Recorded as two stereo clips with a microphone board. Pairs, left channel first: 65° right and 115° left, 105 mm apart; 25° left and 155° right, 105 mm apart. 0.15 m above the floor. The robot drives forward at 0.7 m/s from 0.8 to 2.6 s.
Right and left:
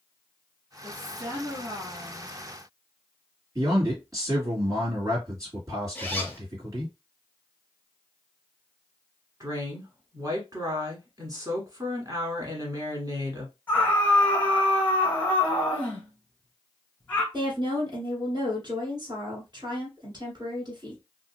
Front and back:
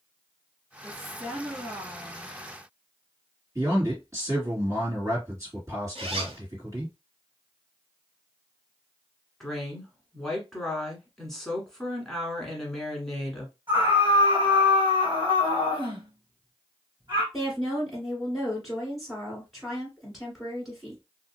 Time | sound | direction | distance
0.8 | a woman speaking | 75° left | 1.0 m
3.5 | a man speaking | 155° left | 2.5 m
6.0 | a zipper | 140° right | 0.9 m
9.4 | a woman speaking | 105° left | 1.2 m
13.7 | a scream | 145° right | 1.7 m
17.3 | a woman speaking | 115° left | 1.6 m